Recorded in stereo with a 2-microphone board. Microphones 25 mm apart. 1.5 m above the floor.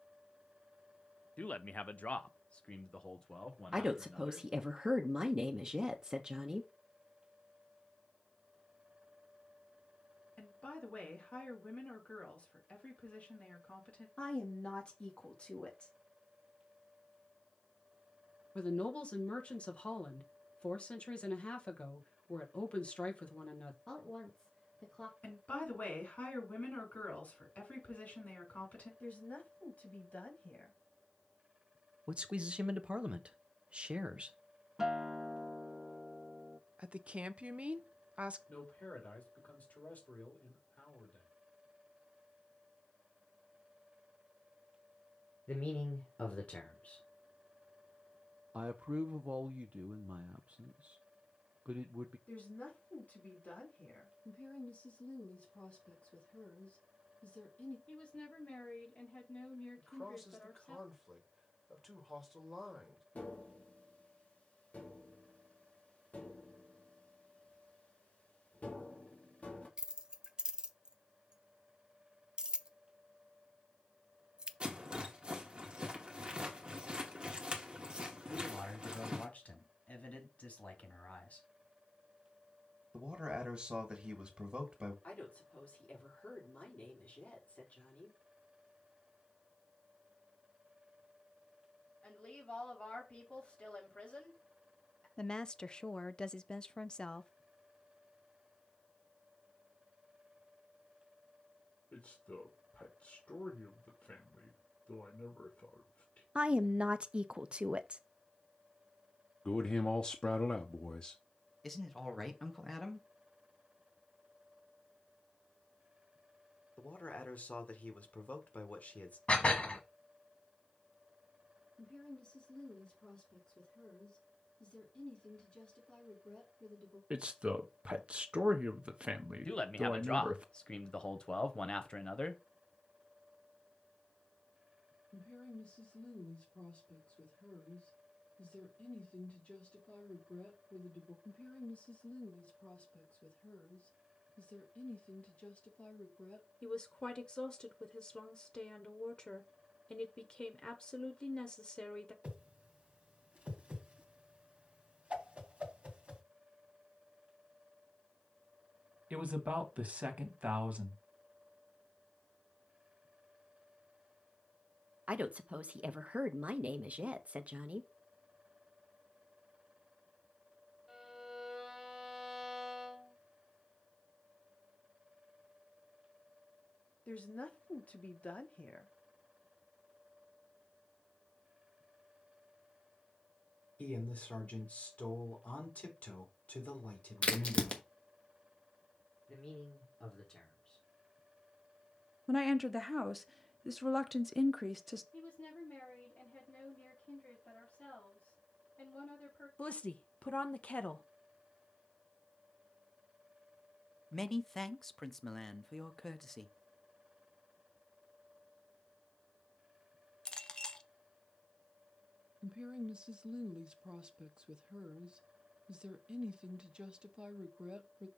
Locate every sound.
1.4 s a man speaking: 65° left (ahead or behind), 0.6 m; by 4.5 s 20° left (ahead or behind), 2 m
3.7 s a woman speaking: 25° right (ahead or behind), 0.7 m
10.4 s a woman speaking: 55° left (ahead or behind), 2.5 m
14.2 s a woman speaking: 40° left (ahead or behind), 2.5 m
18.6 s a woman speaking: 50° left (ahead or behind), 1.2 m
23.9 s a woman speaking: 20° left (ahead or behind), 1.9 m
25.2 s a woman speaking: 80° left, 4.5 m
29.0 s a woman speaking: 85° left, 2.0 m
32.1 s a man speaking: 50° right (ahead or behind), 0.8 m
34.8 s a guitar: 15° right (ahead or behind), 0.7 m
36.8 s a woman speaking: 60° right (ahead or behind), 0.6 m
38.5 s a man speaking: 75° left (ahead or behind), 3 m
45.5 s a man speaking: 70° left (ahead or behind), 1.2 m
48.5 s a man speaking: 70° right (ahead or behind), 0.5 m
52.3 s a woman speaking: 80° left, 4 m
54.2 s a woman speaking: 60° left (ahead or behind), 3.5 m
57.9 s a woman speaking: 55° left (ahead or behind), 3 m
59.8 s a man speaking: 5° right (ahead or behind), 2 m
63.1 s tapping: 70° left (ahead or behind), 1.8 m
69.8 s keys jangling: 30° right (ahead or behind), 0.5 m
74.6 s a rattle: 45° right (ahead or behind), 1.7 m
78.3 s a man speaking: 80° left, 2.5 m
82.9 s a man speaking: 35° right (ahead or behind), 1.5 m
85.0 s a woman speaking: 65° left (ahead or behind), 3.5 m
92.0 s a woman speaking: 40° left (ahead or behind), 3.5 m
95.2 s a woman speaking: 30° left (ahead or behind), 0.5 m
101.9 s a man speaking: 80° left, 1.7 m
106.3 s a woman speaking: 40° right (ahead or behind), 0.6 m
109.5 s a man speaking: 45° left (ahead or behind), 0.7 m
111.6 s a man speaking: 5° left (ahead or behind), 1.6 m
116.8 s a man speaking: 80° left, 1.4 m
119.3 s dishes clattering: 60° left (ahead or behind), 1.5 m
121.8 s a woman speaking: 35° left (ahead or behind), 3.5 m
127.1 s a man speaking: 50° right (ahead or behind), 0.9 m
129.4 s a man speaking: 40° left (ahead or behind), 1.0 m
135.1 s a woman speaking: 45° left (ahead or behind), 3 m
141.2 s a woman speaking: 55° left (ahead or behind), 1.9 m
146.6 s a woman speaking: 40° left (ahead or behind), 0.9 m
152.2 s a whoosh: 55° right (ahead or behind), 1.9 m
159.1 s a man speaking: 75° right (ahead or behind), 1.4 m
165.1 s a woman speaking: 65° right (ahead or behind), 0.7 m
170.9 s a violin: 20° right (ahead or behind), 0.9 m
177.1 s a woman speaking: 70° left (ahead or behind), 1.1 m
183.8 s a man speaking: 75° left (ahead or behind), 3 m
187.2 s a crack: 55° left (ahead or behind), 1.2 m
189.3 s a man speaking: 25° left (ahead or behind), 2.5 m
192.3 s a woman speaking: centre (ahead or behind), 0.7 m
195.1 s a woman speaking: 80° left, 4 m
199.6 s a woman speaking: 60° left (ahead or behind), 0.8 m
204.1 s a man speaking: 15° left (ahead or behind), 0.6 m
210.2 s a clink: 35° left (ahead or behind), 0.5 m
212.4 s a woman speaking: 35° right (ahead or behind), 0.8 m